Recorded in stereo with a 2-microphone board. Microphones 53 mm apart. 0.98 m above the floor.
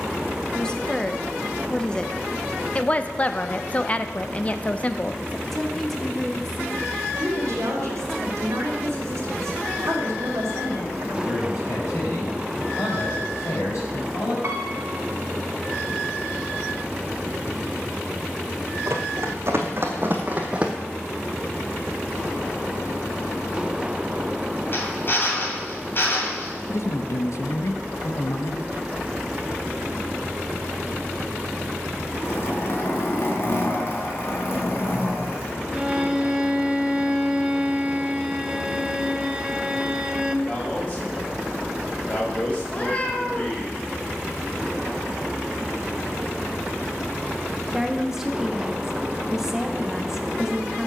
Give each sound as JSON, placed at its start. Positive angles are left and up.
{"t": 0.5, "sound": "a woman speaking", "side_deg": 15, "distance_m": 0.6}
{"t": 2.8, "sound": "a woman speaking", "side_deg": 25, "distance_m": 0.5}
{"t": 5.5, "sound": "a woman speaking", "side_deg": 5, "distance_m": 1.1}
{"t": 7.2, "sound": "a woman speaking", "side_deg": -75, "distance_m": 2.5}
{"t": 11.2, "sound": "a man speaking", "side_deg": 65, "distance_m": 4.5}
{"t": 14.4, "sound": "a piano", "side_deg": -50, "distance_m": 1.6}
{"t": 18.9, "sound": "running footsteps", "side_deg": -60, "distance_m": 2.5}
{"t": 24.7, "sound": "a drill", "side_deg": 45, "distance_m": 2.5}
{"t": 26.7, "sound": "a man speaking", "side_deg": 65, "distance_m": 0.9}
{"t": 32.2, "sound": "a zipper", "side_deg": 55, "distance_m": 2.0}
{"t": 35.7, "sound": "a violin", "side_deg": -15, "distance_m": 0.7}
{"t": 40.5, "sound": "a man speaking", "side_deg": 30, "distance_m": 3.5}
{"t": 42.6, "sound": "a cat meowing", "side_deg": 25, "distance_m": 1.4}
{"t": 47.7, "sound": "a woman speaking", "side_deg": -10, "distance_m": 0.9}